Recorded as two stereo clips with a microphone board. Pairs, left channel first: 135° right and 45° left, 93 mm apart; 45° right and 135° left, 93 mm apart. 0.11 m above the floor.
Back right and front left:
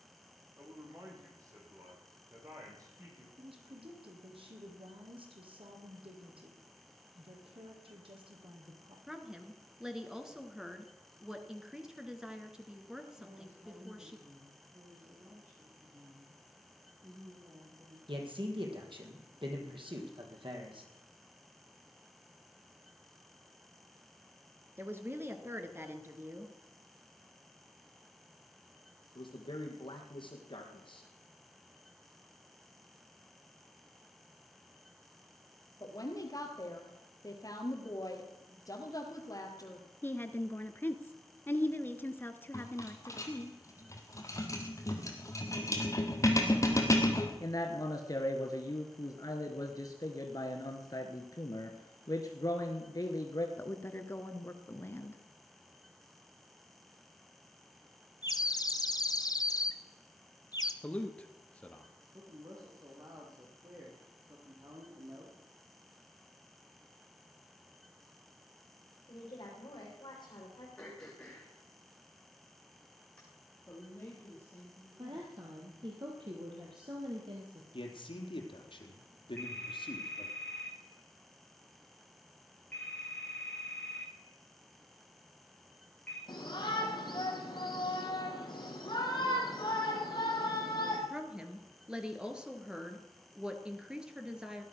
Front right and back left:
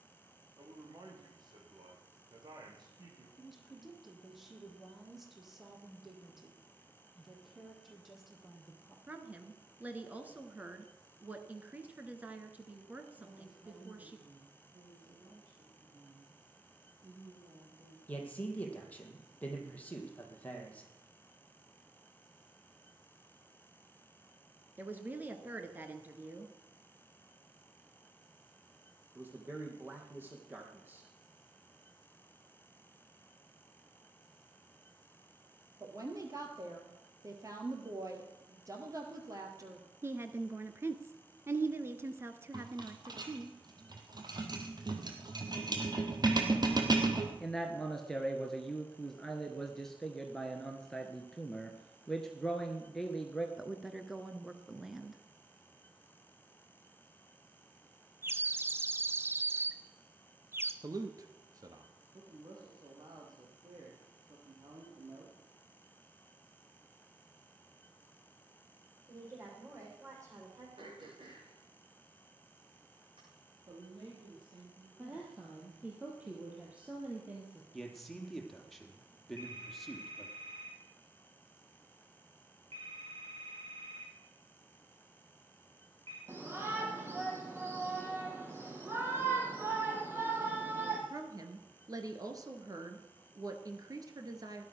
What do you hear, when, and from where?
0.6 s a man speaking: 95° left, 5.5 m
3.4 s a woman speaking: 45° left, 4 m
9.1 s a woman speaking: 110° left, 1.6 m
13.2 s a woman speaking: 95° left, 6.5 m
18.1 s a man speaking: 30° left, 3.5 m
24.8 s a woman speaking: 85° left, 1.6 m
29.1 s a man speaking: 155° right, 3.5 m
35.8 s a woman speaking: straight behind, 2.5 m
40.0 s a woman speaking: 175° left, 1.2 m
42.5 s a rattle: 170° left, 2.5 m
47.4 s a man speaking: 130° right, 1.6 m
53.6 s a woman speaking: 145° right, 1.1 m
58.2 s a bird: 165° right, 0.9 m
60.8 s a man speaking: 155° left, 1.4 m
62.1 s a man speaking: 90° left, 4 m
69.1 s a woman speaking: 170° right, 6 m
70.8 s throat clearing: 145° left, 8.5 m
73.7 s a woman speaking: 160° left, 4 m
75.0 s a woman speaking: 60° left, 2.5 m
77.7 s a man speaking: 130° right, 3 m
79.4 s a phone ringing: 150° left, 6 m
86.3 s a shout: 165° right, 4.5 m
91.1 s a woman speaking: 120° left, 1.9 m